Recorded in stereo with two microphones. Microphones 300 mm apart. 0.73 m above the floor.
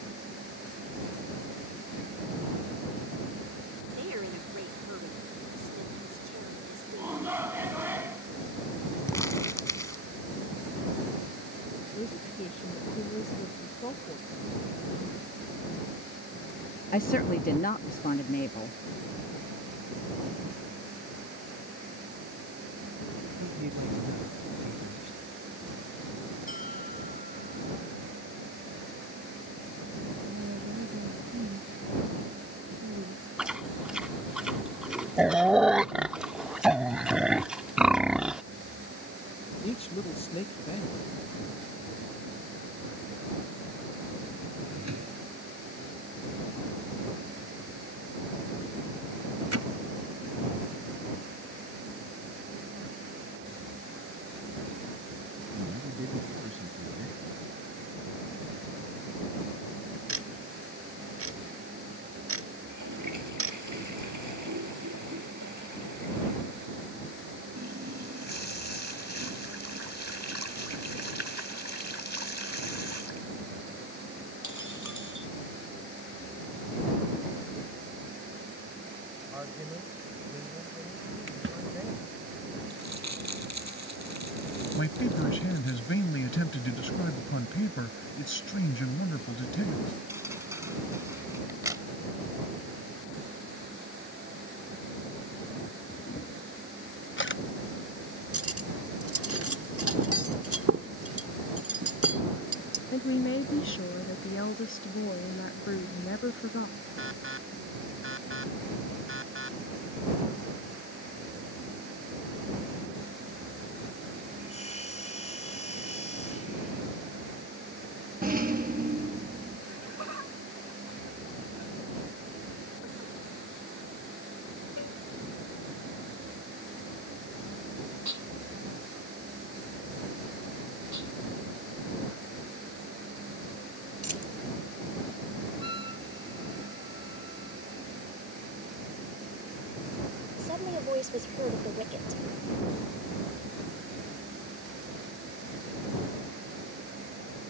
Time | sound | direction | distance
4.0 | a woman speaking | 65° right (ahead or behind) | ?
7.0 | a shout | 5° right (ahead or behind) | ?
9.1 | crumpling | 10° left (ahead or behind) | ?
11.9 | a woman speaking | 20° left (ahead or behind) | ?
16.9 | a woman speaking | 30° left (ahead or behind) | ?
23.4 | a man speaking | 80° right | ?
26.5 | a bell | 30° left (ahead or behind) | ?
30.2 | a woman speaking | 50° right (ahead or behind) | ?
33.4 | chewing | centre (ahead or behind) | ?
39.6 | a man speaking | 20° left (ahead or behind) | ?
44.6 | a drawer | 60° right (ahead or behind) | ?
49.5 | hammering | 60° right (ahead or behind) | ?
55.5 | a man speaking | 45° right (ahead or behind) | ?
60.1 | ticking | 45° right (ahead or behind) | ?
62.6 | a toilet flushing | 75° right (ahead or behind) | ?
67.5 | a running tap | 60° right (ahead or behind) | ?
74.4 | breaking glass | 75° left (ahead or behind) | ?
79.3 | a man speaking | 10° right (ahead or behind) | ?
81.3 | a splash | 40° right (ahead or behind) | ?
82.7 | crumpling | 65° right (ahead or behind) | ?
84.8 | a man speaking | 45° left (ahead or behind) | ?
90.1 | dripping | 10° right (ahead or behind) | ?
91.5 | a crack | 10° right (ahead or behind) | ?
95.9 | a camera shutter | 40° left (ahead or behind) | ?
98.3 | cutlery clinking | 50° right (ahead or behind) | ?
102.9 | a woman speaking | 45° left (ahead or behind) | ?
107.0 | an alarm | 45° right (ahead or behind) | ?
114.4 | sawing | 20° left (ahead or behind) | ?
118.2 | a rattle | 30° right (ahead or behind) | ?
119.7 | laughter | 60° right (ahead or behind) | ?
124.8 | a cowbell | 85° left | ?
128.1 | dishes clattering | 65° right (ahead or behind) | ?
134.0 | a dropped coin | 50° right (ahead or behind) | ?
135.6 | a flute | 15° right (ahead or behind) | ?
140.4 | a woman speaking | 25° right (ahead or behind) | ?